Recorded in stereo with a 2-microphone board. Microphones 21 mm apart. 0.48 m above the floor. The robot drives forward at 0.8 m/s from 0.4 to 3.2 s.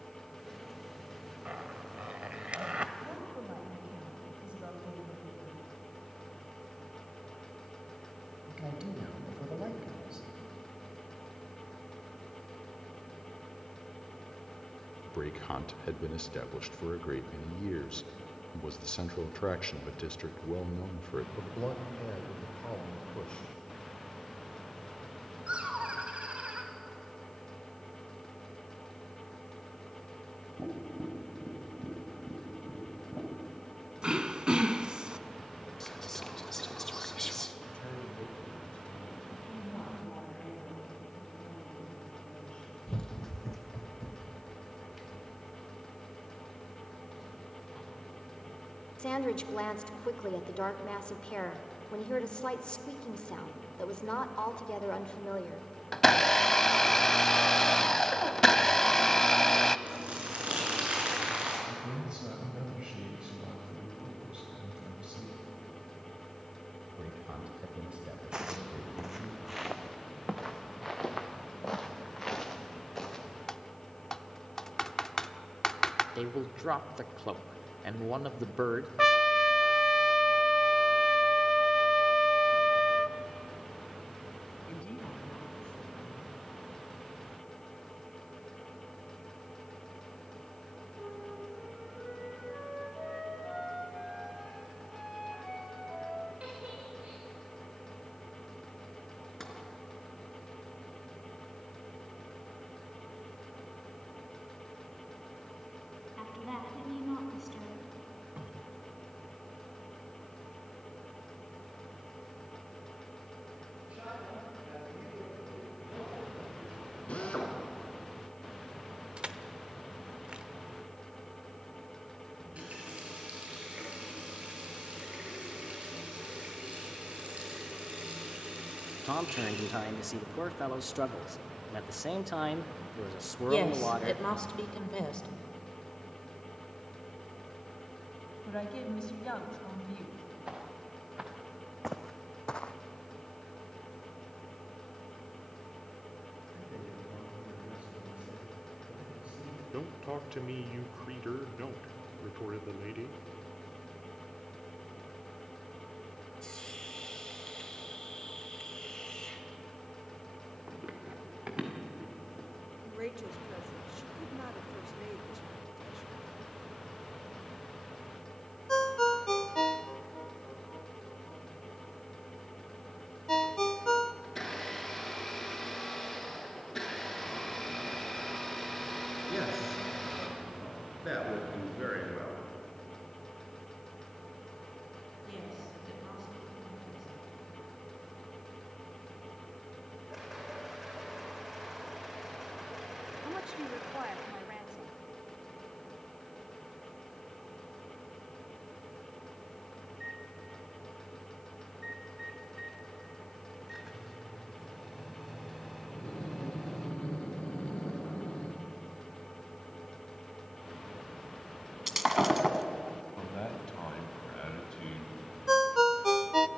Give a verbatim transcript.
What can I do now before the light goes? Brake Hunt had been established for a great many years and was the central attraction of a district well known for it. The blood ebb of the pollen push. Sandridge glanced quickly at the dark mass of hair when he heard a slight squeaking sound that was not altogether unfamiliar. Brake Hunt had been established for a great many years. They will drop the cloak, and one of the birds... Indeed. After that, it need not disturb. Tom turned in time to see the poor fellow's struggles, and at the same time, there was a swirl yes, in the water. Yes, it must be confessed. Could I give Mister Young's own view? Don't talk to me, you creeter, don't, retorted the lady. In Rachel's presence, she could not have first made this reputation. Yes, that would do very well. Yes, it must be confessed. How much do you require for my ransom?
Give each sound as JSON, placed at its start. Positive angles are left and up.
{"t": 1.4, "sound": "a zipper", "side_deg": -60, "distance_m": 1.3}
{"t": 3.0, "sound": "a woman speaking", "side_deg": -50, "distance_m": 3.0}
{"t": 8.5, "sound": "a man speaking", "side_deg": -35, "distance_m": 3.0}
{"t": 15.1, "sound": "a man speaking", "side_deg": 40, "distance_m": 0.9}
{"t": 21.4, "sound": "a man speaking", "side_deg": 45, "distance_m": 1.9}
{"t": 25.5, "sound": "laughter", "side_deg": -60, "distance_m": 3.5}
{"t": 30.6, "sound": "tapping", "side_deg": -55, "distance_m": 3.5}
{"t": 34.0, "sound": "throat clearing", "side_deg": -40, "distance_m": 0.7}
{"t": 35.8, "sound": "whispering", "side_deg": 20, "distance_m": 1.2}
{"t": 37.6, "sound": "a man speaking", "side_deg": 65, "distance_m": 2.5}
{"t": 39.3, "sound": "a woman speaking", "side_deg": 40, "distance_m": 9.0}
{"t": 42.9, "sound": "running footsteps", "side_deg": 35, "distance_m": 0.5}
{"t": 49.0, "sound": "a woman speaking", "side_deg": 50, "distance_m": 1.3}
{"t": 55.9, "sound": "a blender", "side_deg": 15, "distance_m": 0.7}
{"t": 59.9, "sound": "crumpling", "side_deg": -75, "distance_m": 6.5}
{"t": 61.7, "sound": "a man speaking", "side_deg": -45, "distance_m": 3.0}
{"t": 66.9, "sound": "a man speaking", "side_deg": -60, "distance_m": 2.0}
{"t": 68.3, "sound": "footsteps", "side_deg": -35, "distance_m": 1.3}
{"t": 73.5, "sound": "typing on a keyboard", "side_deg": 25, "distance_m": 0.7}
{"t": 76.2, "sound": "a man speaking", "side_deg": -20, "distance_m": 0.8}
{"t": 79.0, "sound": "a trumpet", "side_deg": -15, "distance_m": 0.7}
{"t": 84.7, "sound": "a woman speaking", "side_deg": 60, "distance_m": 3.5}
{"t": 91.0, "sound": "a flute", "side_deg": -15, "distance_m": 8.5}
{"t": 96.4, "sound": "a giggle", "side_deg": -60, "distance_m": 8.5}
{"t": 99.4, "sound": "tapping", "side_deg": 15, "distance_m": 3.5}
{"t": 106.2, "sound": "a woman speaking", "side_deg": -5, "distance_m": 3.5}
{"t": 108.4, "sound": "a cupboard door", "side_deg": -85, "distance_m": 1.3}
{"t": 113.9, "sound": "a man speaking", "side_deg": -75, "distance_m": 8.0}
{"t": 117.1, "sound": "a drill", "side_deg": 70, "distance_m": 3.5}
{"t": 119.2, "sound": "crushing", "side_deg": -50, "distance_m": 1.1}
{"t": 122.4, "sound": "a running tap", "side_deg": -75, "distance_m": 6.5}
{"t": 129.0, "sound": "a man speaking", "side_deg": -5, "distance_m": 0.7}
{"t": 133.5, "sound": "a woman speaking", "side_deg": 40, "distance_m": 1.8}
{"t": 138.5, "sound": "a woman speaking", "side_deg": 35, "distance_m": 2.5}
{"t": 140.5, "sound": "footsteps", "side_deg": -45, "distance_m": 3.0}
{"t": 146.5, "sound": "a man speaking", "side_deg": -60, "distance_m": 8.0}
{"t": 149.7, "sound": "a man speaking", "side_deg": -20, "distance_m": 0.9}
{"t": 156.4, "sound": "a hiss", "side_deg": 35, "distance_m": 2.5}
{"t": 160.7, "sound": "running footsteps", "side_deg": -55, "distance_m": 3.5}
{"t": 162.8, "sound": "a woman speaking", "side_deg": -15, "distance_m": 1.3}
{"t": 168.7, "sound": "a ringtone", "side_deg": 20, "distance_m": 0.6}
{"t": 174.2, "sound": "a blender", "side_deg": 10, "distance_m": 5.0}
{"t": 179.3, "sound": "a man speaking", "side_deg": -5, "distance_m": 5.0}
{"t": 185.2, "sound": "a woman speaking", "side_deg": -5, "distance_m": 6.5}
{"t": 190.1, "sound": "a rattle", "side_deg": -10, "distance_m": 9.5}
{"t": 193.2, "sound": "a woman speaking", "side_deg": -35, "distance_m": 0.9}
{"t": 199.9, "sound": "a microwave", "side_deg": -5, "distance_m": 2.5}
{"t": 205.9, "sound": "breathing", "side_deg": 70, "distance_m": 3.0}
{"t": 211.9, "sound": "breaking glass", "side_deg": -15, "distance_m": 1.6}
{"t": 213.2, "sound": "a man speaking", "side_deg": 40, "distance_m": 3.0}
{"t": 215.5, "sound": "a ringtone", "side_deg": -15, "distance_m": 0.6}